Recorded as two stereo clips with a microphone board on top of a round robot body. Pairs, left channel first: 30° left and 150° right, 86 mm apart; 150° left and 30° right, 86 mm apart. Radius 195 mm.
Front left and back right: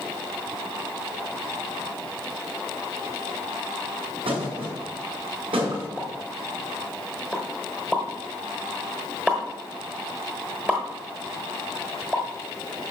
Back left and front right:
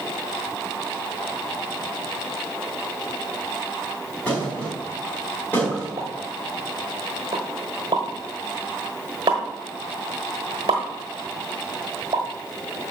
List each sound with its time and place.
4.2 s a thud: 140° right, 4.5 m
6.0 s a pop: 70° right, 1.0 m